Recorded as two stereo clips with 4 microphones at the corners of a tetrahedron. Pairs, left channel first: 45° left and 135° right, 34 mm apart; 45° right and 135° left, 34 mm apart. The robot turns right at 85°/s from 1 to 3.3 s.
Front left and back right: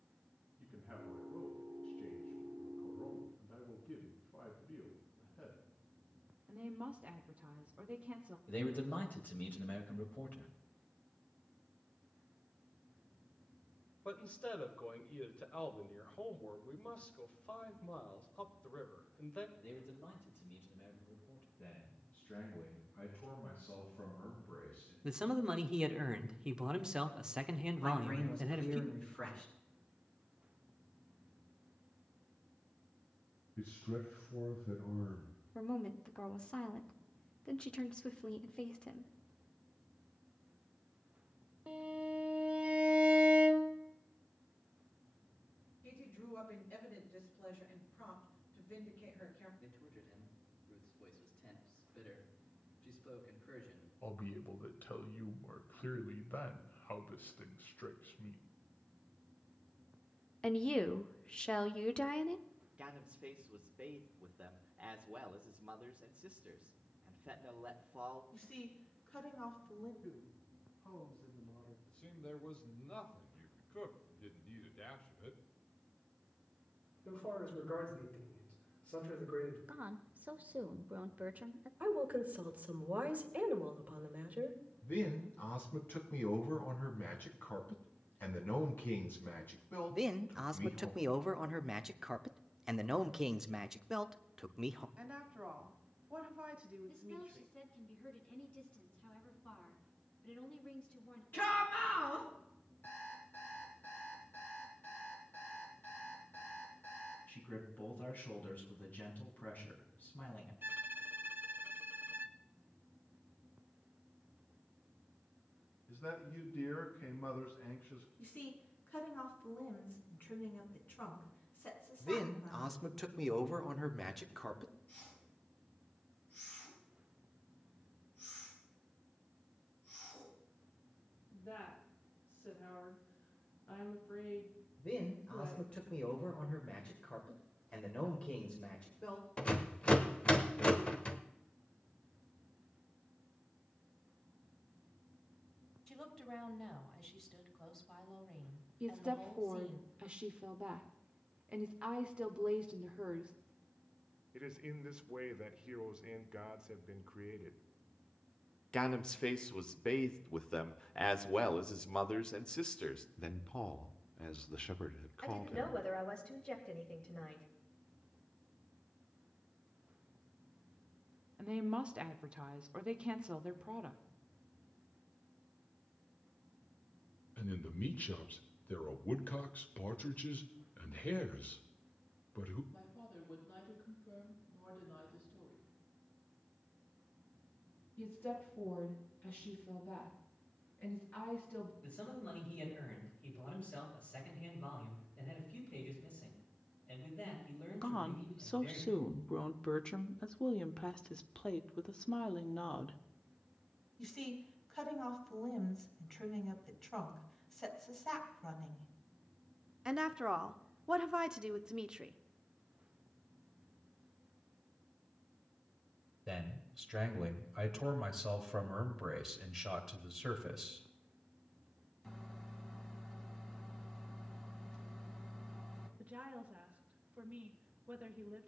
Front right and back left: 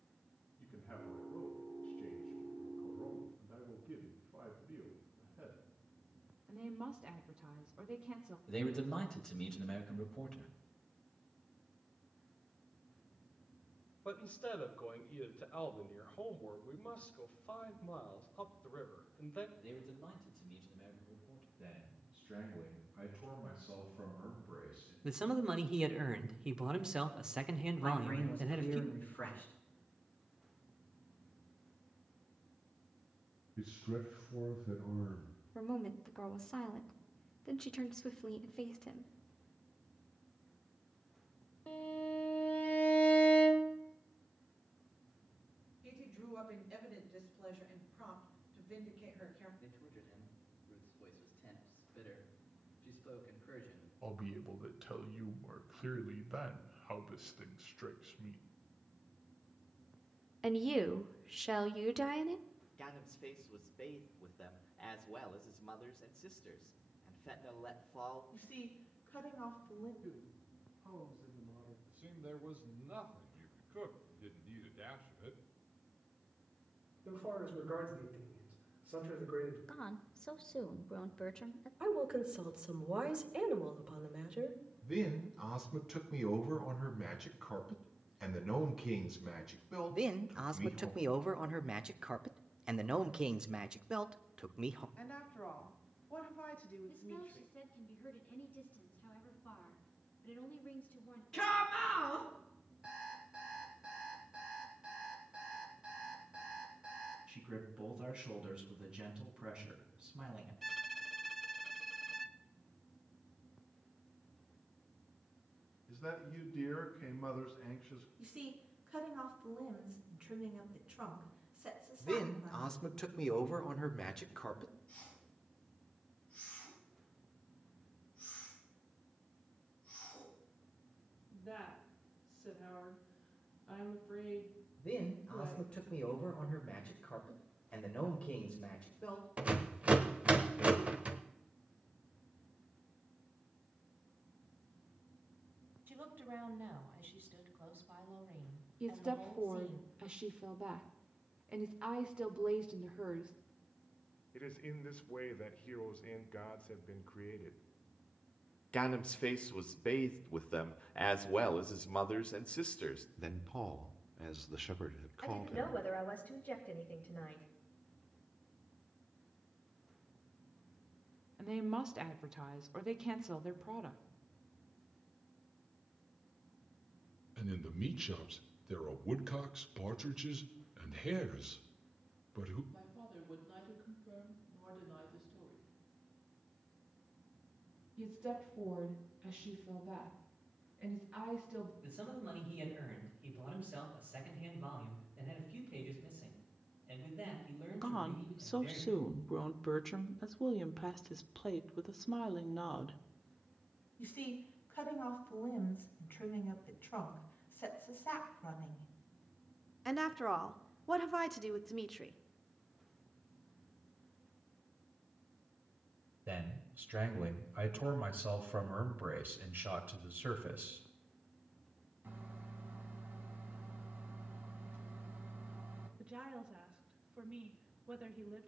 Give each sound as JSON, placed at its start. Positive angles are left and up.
{"t": 0.6, "sound": "a man speaking", "azimuth_deg": -105, "distance_m": 3.5}
{"t": 6.5, "sound": "a woman speaking", "azimuth_deg": -175, "distance_m": 1.1}
{"t": 8.5, "sound": "a man speaking", "azimuth_deg": 25, "distance_m": 3.0}
{"t": 14.1, "sound": "a man speaking", "azimuth_deg": 0, "distance_m": 1.8}
{"t": 19.6, "sound": "a man speaking", "azimuth_deg": 40, "distance_m": 9.0}
{"t": 21.6, "sound": "a man speaking", "azimuth_deg": 75, "distance_m": 5.0}
{"t": 25.0, "sound": "a man speaking", "azimuth_deg": 175, "distance_m": 1.2}
{"t": 27.8, "sound": "a man speaking", "azimuth_deg": 0, "distance_m": 6.5}
{"t": 33.6, "sound": "a man speaking", "azimuth_deg": 60, "distance_m": 3.0}
{"t": 35.5, "sound": "a woman speaking", "azimuth_deg": 15, "distance_m": 1.3}
{"t": 41.7, "sound": "a violin", "azimuth_deg": -85, "distance_m": 1.3}
{"t": 45.8, "sound": "a woman speaking", "azimuth_deg": 60, "distance_m": 7.5}
{"t": 49.6, "sound": "a man speaking", "azimuth_deg": -5, "distance_m": 7.0}
{"t": 54.0, "sound": "a man speaking", "azimuth_deg": 55, "distance_m": 1.9}
{"t": 60.4, "sound": "a woman speaking", "azimuth_deg": 55, "distance_m": 0.8}
{"t": 62.8, "sound": "a man speaking", "azimuth_deg": -100, "distance_m": 1.0}
{"t": 68.3, "sound": "a woman speaking", "azimuth_deg": -5, "distance_m": 5.5}
{"t": 70.0, "sound": "a man speaking", "azimuth_deg": 90, "distance_m": 2.5}
{"t": 71.9, "sound": "a man speaking", "azimuth_deg": 95, "distance_m": 1.9}
{"t": 77.0, "sound": "a man speaking", "azimuth_deg": 90, "distance_m": 7.5}
{"t": 79.7, "sound": "a woman speaking", "azimuth_deg": -110, "distance_m": 1.1}
{"t": 81.8, "sound": "a woman speaking", "azimuth_deg": -170, "distance_m": 2.0}
{"t": 84.8, "sound": "a man speaking", "azimuth_deg": 55, "distance_m": 3.5}
{"t": 89.9, "sound": "a man speaking", "azimuth_deg": 160, "distance_m": 0.7}
{"t": 95.0, "sound": "a woman speaking", "azimuth_deg": -80, "distance_m": 1.8}
{"t": 96.9, "sound": "a woman speaking", "azimuth_deg": -5, "distance_m": 4.0}
{"t": 101.3, "sound": "a shout", "azimuth_deg": 30, "distance_m": 8.5}
{"t": 102.8, "sound": "an alarm clock", "azimuth_deg": 70, "distance_m": 6.0}
{"t": 107.3, "sound": "a man speaking", "azimuth_deg": 70, "distance_m": 4.5}
{"t": 110.6, "sound": "a violin", "azimuth_deg": -130, "distance_m": 0.6}
{"t": 115.9, "sound": "a man speaking", "azimuth_deg": 25, "distance_m": 3.5}
{"t": 118.2, "sound": "a woman speaking", "azimuth_deg": 70, "distance_m": 4.5}
{"t": 122.0, "sound": "a man speaking", "azimuth_deg": -25, "distance_m": 1.2}
{"t": 124.9, "sound": "a whoosh", "azimuth_deg": 15, "distance_m": 7.0}
{"t": 131.3, "sound": "a woman speaking", "azimuth_deg": 40, "distance_m": 2.5}
{"t": 134.8, "sound": "a man speaking", "azimuth_deg": 0, "distance_m": 2.0}
{"t": 139.4, "sound": "a rattle", "azimuth_deg": 90, "distance_m": 1.3}
{"t": 145.9, "sound": "a woman speaking", "azimuth_deg": 120, "distance_m": 3.0}
{"t": 148.8, "sound": "a woman speaking", "azimuth_deg": 180, "distance_m": 1.0}
{"t": 154.3, "sound": "a man speaking", "azimuth_deg": -75, "distance_m": 1.2}
{"t": 158.7, "sound": "a man speaking", "azimuth_deg": -10, "distance_m": 0.9}
{"t": 163.2, "sound": "a man speaking", "azimuth_deg": 55, "distance_m": 0.8}
{"t": 165.2, "sound": "a woman speaking", "azimuth_deg": -15, "distance_m": 2.5}
{"t": 171.4, "sound": "a woman speaking", "azimuth_deg": -170, "distance_m": 1.0}
{"t": 177.4, "sound": "a man speaking", "azimuth_deg": 65, "distance_m": 1.5}
{"t": 182.7, "sound": "a woman speaking", "azimuth_deg": 50, "distance_m": 6.5}
{"t": 188.0, "sound": "a woman speaking", "azimuth_deg": 70, "distance_m": 7.0}
{"t": 191.8, "sound": "a man speaking", "azimuth_deg": 90, "distance_m": 9.0}
{"t": 197.8, "sound": "a woman speaking", "azimuth_deg": 30, "distance_m": 0.9}
{"t": 204.0, "sound": "a woman speaking", "azimuth_deg": -30, "distance_m": 3.0}
{"t": 209.8, "sound": "a woman speaking", "azimuth_deg": -125, "distance_m": 0.7}
{"t": 216.3, "sound": "a man speaking", "azimuth_deg": 140, "distance_m": 2.5}
{"t": 222.0, "sound": "a microwave", "azimuth_deg": 115, "distance_m": 2.5}
{"t": 226.0, "sound": "a woman speaking", "azimuth_deg": -170, "distance_m": 1.6}